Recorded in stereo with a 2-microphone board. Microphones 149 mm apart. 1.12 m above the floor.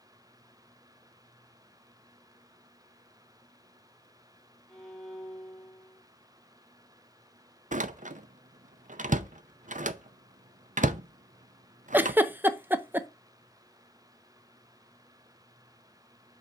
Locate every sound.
4.7 s a violin: centre (ahead or behind), 2 m
7.7 s a door slam: 60° right (ahead or behind), 0.5 m
11.9 s a giggle: 10° right (ahead or behind), 0.5 m